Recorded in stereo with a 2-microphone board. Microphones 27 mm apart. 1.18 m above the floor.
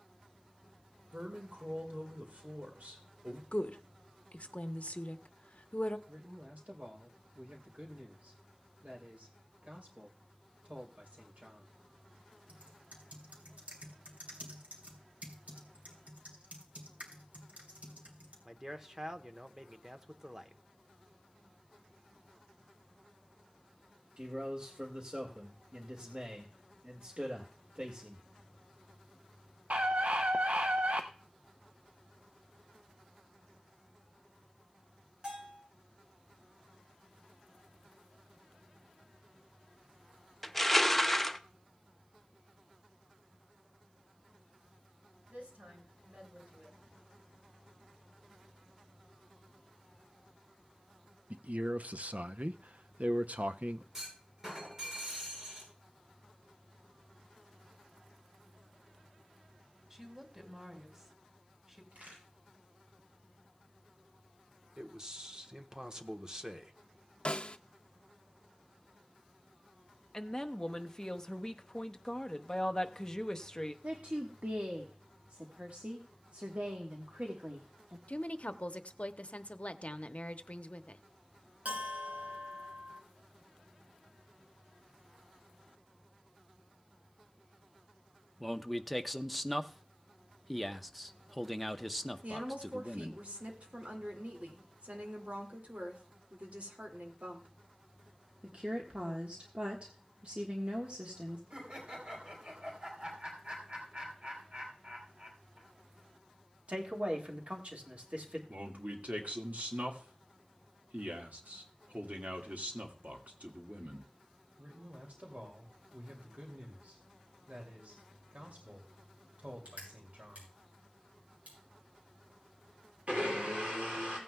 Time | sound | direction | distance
1.1 | a woman speaking | 65° right (ahead or behind) | 2.5 m
3.5 | a woman speaking | 60° left (ahead or behind) | 0.9 m
6.1 | a man speaking | 75° right (ahead or behind) | 3.5 m
12.5 | typing on a keyboard | 70° right (ahead or behind) | 3 m
18.4 | a man speaking | 20° right (ahead or behind) | 0.8 m
24.2 | a man speaking | 40° right (ahead or behind) | 1.7 m
29.7 | a scream | 80° right | 0.6 m
35.2 | a bell | 35° right (ahead or behind) | 7 m
40.4 | crushing | 5° left (ahead or behind) | 0.5 m
45.3 | a woman speaking | 80° right | 4.5 m
51.3 | a man speaking | 70° right (ahead or behind) | 0.6 m
53.9 | a clunk | 25° right (ahead or behind) | 8 m
59.9 | a woman speaking | 20° right (ahead or behind) | 2.5 m
61.9 | a crack | 70° right (ahead or behind) | 9.5 m
64.8 | a man speaking | 30° right (ahead or behind) | 0.9 m
67.2 | a snare drum | 45° left (ahead or behind) | 0.6 m
70.1 | a woman speaking | 20° left (ahead or behind) | 0.8 m
73.8 | a woman speaking | 65° right (ahead or behind) | 1.3 m
78.1 | a woman speaking | 60° left (ahead or behind) | 0.7 m
81.7 | a bell | 70° right (ahead or behind) | 2.0 m
88.4 | a man speaking | 5° right (ahead or behind) | 0.7 m
92.2 | a woman speaking | 70° right (ahead or behind) | 2 m
98.4 | a woman speaking | 50° right (ahead or behind) | 1.4 m
101.5 | laughter | 50° right (ahead or behind) | 3.5 m
106.7 | a man speaking | 55° right (ahead or behind) | 1.9 m
108.5 | a man speaking | 90° right | 1.8 m
114.6 | a man speaking | 70° right (ahead or behind) | 2.5 m
119.7 | crushing | 65° right (ahead or behind) | 7 m
123.1 | a blender | 65° right (ahead or behind) | 4.5 m